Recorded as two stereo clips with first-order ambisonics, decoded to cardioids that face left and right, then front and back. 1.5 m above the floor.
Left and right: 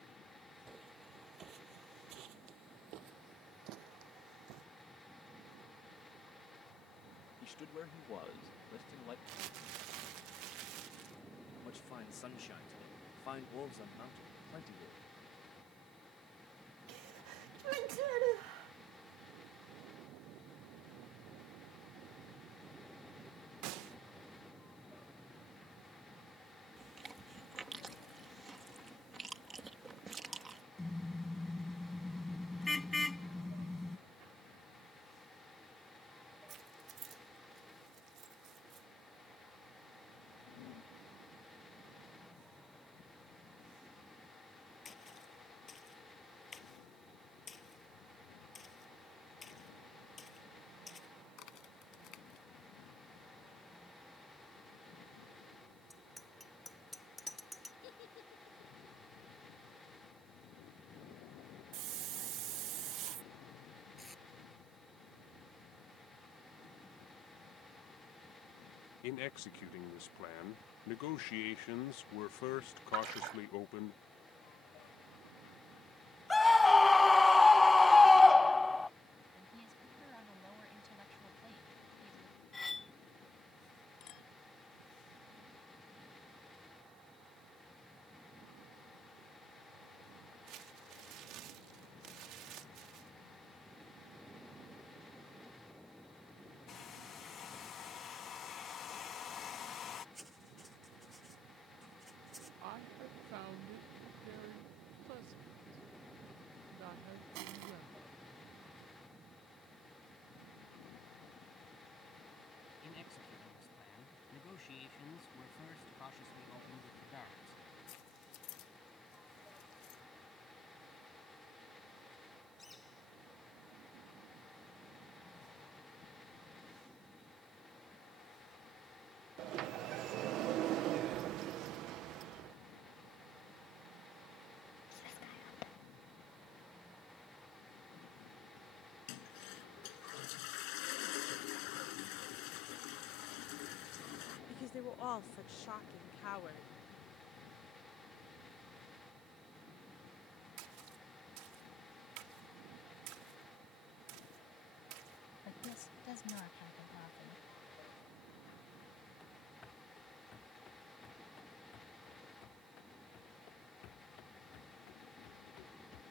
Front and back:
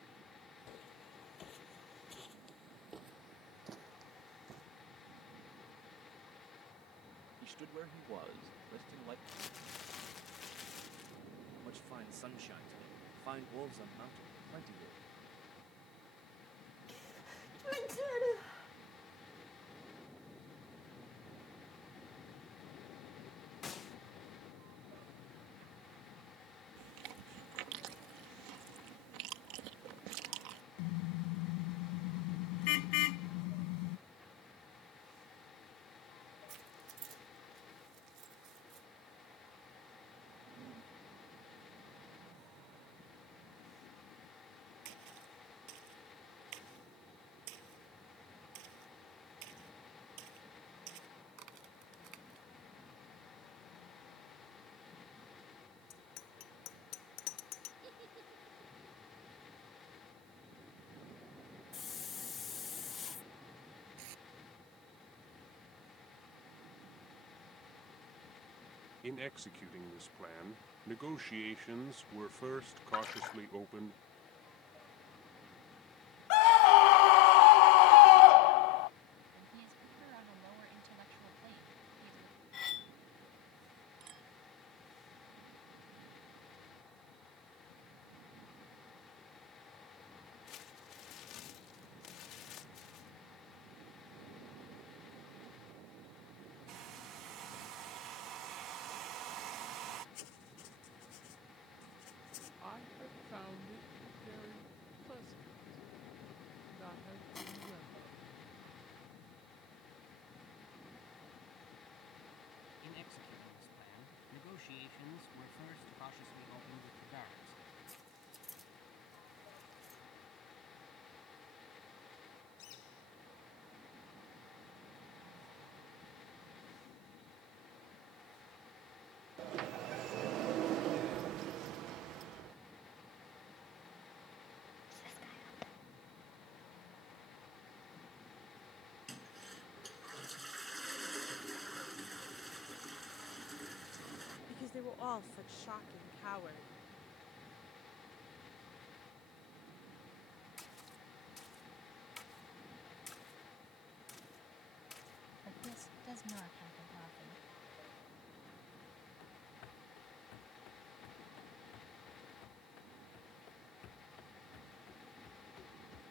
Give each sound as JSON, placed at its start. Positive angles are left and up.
{"t": 0.7, "sound": "footsteps", "azimuth_deg": -15}
{"t": 7.4, "sound": "a man speaking", "azimuth_deg": 145}
{"t": 9.3, "sound": "crumpling", "azimuth_deg": -70}
{"t": 11.6, "sound": "a man speaking", "azimuth_deg": 145}
{"t": 16.9, "sound": "a sneeze", "azimuth_deg": -90}
{"t": 23.6, "sound": "a gunshot", "azimuth_deg": -70}
{"t": 26.8, "sound": "chewing", "azimuth_deg": -165}
{"t": 30.8, "sound": "a car horn", "azimuth_deg": 5}
{"t": 36.5, "sound": "keys jangling", "azimuth_deg": -140}
{"t": 40.1, "sound": "a whoosh", "azimuth_deg": 125}
{"t": 44.9, "sound": "a splash", "azimuth_deg": 160}
{"t": 51.4, "sound": "a crack", "azimuth_deg": 140}
{"t": 55.9, "sound": "a bicycle bell", "azimuth_deg": 5}
{"t": 57.8, "sound": "a giggle", "azimuth_deg": 120}
{"t": 61.7, "sound": "a hiss", "azimuth_deg": -65}
{"t": 64.0, "sound": "tape being pulled", "azimuth_deg": 175}
{"t": 69.0, "sound": "a man speaking", "azimuth_deg": 100}
{"t": 72.9, "sound": "a splash", "azimuth_deg": -50}
{"t": 76.3, "sound": "a scream", "azimuth_deg": 10}
{"t": 79.3, "sound": "a woman speaking", "azimuth_deg": 180}
{"t": 82.5, "sound": "cutlery clinking", "azimuth_deg": 20}
{"t": 84.0, "sound": "a clink", "azimuth_deg": 130}
{"t": 90.5, "sound": "crumpling", "azimuth_deg": -50}
{"t": 96.7, "sound": "a hair dryer", "azimuth_deg": 145}
{"t": 100.2, "sound": "writing", "azimuth_deg": -5}
{"t": 102.6, "sound": "a woman speaking", "azimuth_deg": -100}
{"t": 107.3, "sound": "crushing", "azimuth_deg": -80}
{"t": 112.8, "sound": "a man speaking", "azimuth_deg": 25}
{"t": 117.9, "sound": "keys jangling", "azimuth_deg": 85}
{"t": 122.6, "sound": "a bird", "azimuth_deg": 10}
{"t": 129.4, "sound": "a sliding door", "azimuth_deg": -135}
{"t": 134.9, "sound": "whispering", "azimuth_deg": 75}
{"t": 139.1, "sound": "a toilet flushing", "azimuth_deg": 95}
{"t": 144.5, "sound": "a woman speaking", "azimuth_deg": 50}
{"t": 150.6, "sound": "a splash", "azimuth_deg": -80}
{"t": 155.4, "sound": "a woman speaking", "azimuth_deg": 90}
{"t": 159.2, "sound": "running footsteps", "azimuth_deg": 15}